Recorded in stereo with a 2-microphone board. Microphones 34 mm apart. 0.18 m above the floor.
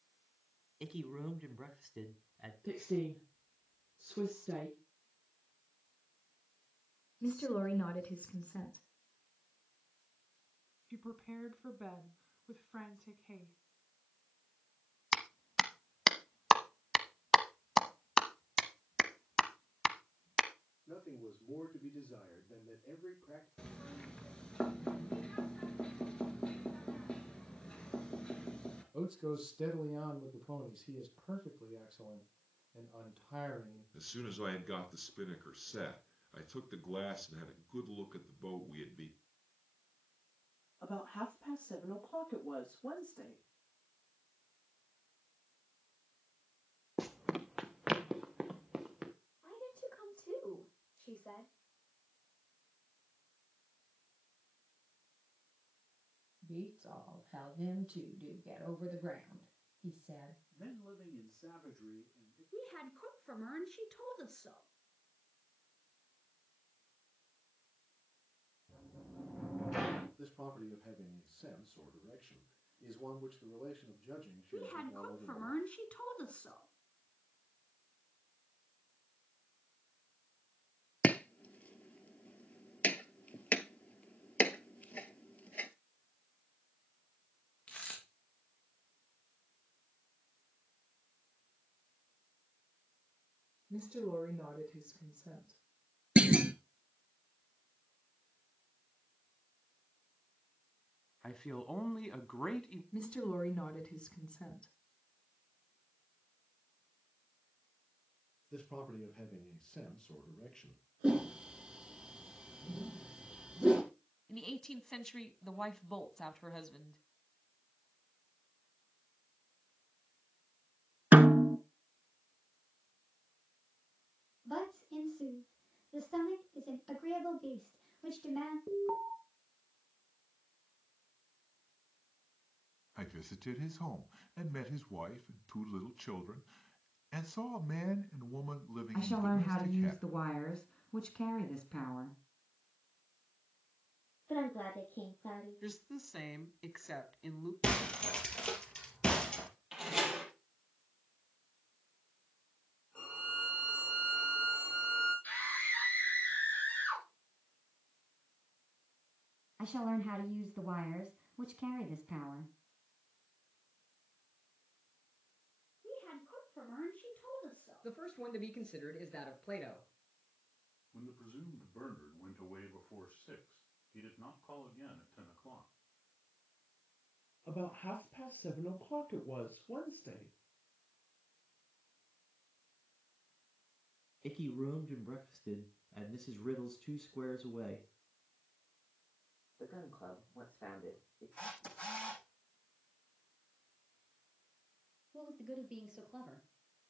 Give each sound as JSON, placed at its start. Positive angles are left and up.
{"t": 0.8, "sound": "a man speaking", "side_deg": -20, "distance_m": 1.2}
{"t": 2.6, "sound": "a woman speaking", "side_deg": -25, "distance_m": 2.5}
{"t": 7.2, "sound": "a woman speaking", "side_deg": 50, "distance_m": 1.8}
{"t": 10.9, "sound": "a woman speaking", "side_deg": -5, "distance_m": 2.0}
{"t": 15.1, "sound": "a clap", "side_deg": 10, "distance_m": 0.8}
{"t": 20.9, "sound": "a man speaking", "side_deg": 40, "distance_m": 9.0}
{"t": 23.6, "sound": "knocking", "side_deg": 25, "distance_m": 2.0}
{"t": 28.9, "sound": "a man speaking", "side_deg": -20, "distance_m": 5.0}
{"t": 33.9, "sound": "a man speaking", "side_deg": -5, "distance_m": 2.5}
{"t": 40.8, "sound": "a woman speaking", "side_deg": 35, "distance_m": 9.0}
{"t": 47.0, "sound": "running footsteps", "side_deg": -5, "distance_m": 0.6}
{"t": 49.4, "sound": "a woman speaking", "side_deg": 40, "distance_m": 9.5}
{"t": 56.4, "sound": "a woman speaking", "side_deg": -40, "distance_m": 5.5}
{"t": 60.5, "sound": "a man speaking", "side_deg": 15, "distance_m": 8.5}
{"t": 62.5, "sound": "a woman speaking", "side_deg": 10, "distance_m": 2.5}
{"t": 68.7, "sound": "a sliding door", "side_deg": 5, "distance_m": 5.5}
{"t": 70.2, "sound": "a man speaking", "side_deg": 5, "distance_m": 7.0}
{"t": 74.5, "sound": "a woman speaking", "side_deg": 40, "distance_m": 2.5}
{"t": 81.0, "sound": "chopping", "side_deg": 60, "distance_m": 0.6}
{"t": 87.7, "sound": "a dropped coin", "side_deg": 35, "distance_m": 3.0}
{"t": 93.7, "sound": "a woman speaking", "side_deg": -30, "distance_m": 6.5}
{"t": 96.2, "sound": "a clunk", "side_deg": -40, "distance_m": 0.6}
{"t": 101.2, "sound": "a man speaking", "side_deg": 25, "distance_m": 1.1}
{"t": 102.9, "sound": "a woman speaking", "side_deg": 35, "distance_m": 1.6}
{"t": 108.5, "sound": "a man speaking", "side_deg": 20, "distance_m": 4.0}
{"t": 111.0, "sound": "a whoosh", "side_deg": -35, "distance_m": 7.0}
{"t": 114.3, "sound": "a woman speaking", "side_deg": 15, "distance_m": 1.1}
{"t": 121.1, "sound": "a snare drum", "side_deg": -65, "distance_m": 0.7}
{"t": 124.5, "sound": "a woman speaking", "side_deg": 5, "distance_m": 7.0}
{"t": 128.7, "sound": "an alarm", "side_deg": -45, "distance_m": 1.9}
{"t": 133.0, "sound": "a man speaking", "side_deg": 0, "distance_m": 1.0}
{"t": 138.9, "sound": "a woman speaking", "side_deg": 30, "distance_m": 1.9}
{"t": 144.3, "sound": "a woman speaking", "side_deg": 75, "distance_m": 7.5}
{"t": 145.6, "sound": "a woman speaking", "side_deg": -5, "distance_m": 1.0}
{"t": 147.6, "sound": "breaking glass", "side_deg": 30, "distance_m": 3.0}
{"t": 149.7, "sound": "a door slam", "side_deg": -10, "distance_m": 4.5}
{"t": 152.9, "sound": "a violin", "side_deg": 35, "distance_m": 6.5}
{"t": 155.2, "sound": "a scream", "side_deg": 65, "distance_m": 7.5}
{"t": 159.6, "sound": "a woman speaking", "side_deg": -35, "distance_m": 1.5}
{"t": 165.8, "sound": "a woman speaking", "side_deg": 50, "distance_m": 4.0}
{"t": 167.8, "sound": "a man speaking", "side_deg": 25, "distance_m": 3.5}
{"t": 170.9, "sound": "a man speaking", "side_deg": 45, "distance_m": 7.0}
{"t": 177.5, "sound": "a woman speaking", "side_deg": 70, "distance_m": 3.5}
{"t": 184.2, "sound": "a man speaking", "side_deg": 15, "distance_m": 1.4}
{"t": 189.6, "sound": "a man speaking", "side_deg": 55, "distance_m": 7.5}
{"t": 191.4, "sound": "a camera shutter", "side_deg": 40, "distance_m": 9.5}
{"t": 195.1, "sound": "a woman speaking", "side_deg": -25, "distance_m": 3.5}